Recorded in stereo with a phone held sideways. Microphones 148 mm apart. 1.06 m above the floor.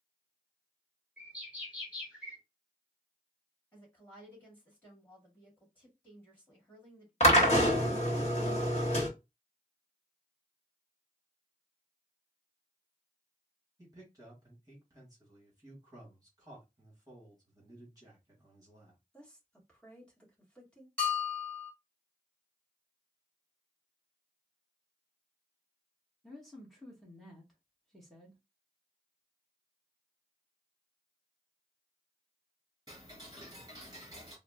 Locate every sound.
1.2 s a bird: 10° right (ahead or behind), 2 m
3.7 s a woman speaking: 10° left (ahead or behind), 1.9 m
7.2 s a drill: 45° left (ahead or behind), 1.2 m
13.8 s a man speaking: 25° right (ahead or behind), 1.6 m
19.1 s a woman speaking: 5° left (ahead or behind), 1.5 m
21.0 s a bell: 5° left (ahead or behind), 1.6 m
26.2 s a woman speaking: centre (ahead or behind), 1.2 m
32.9 s ticking: 30° right (ahead or behind), 2 m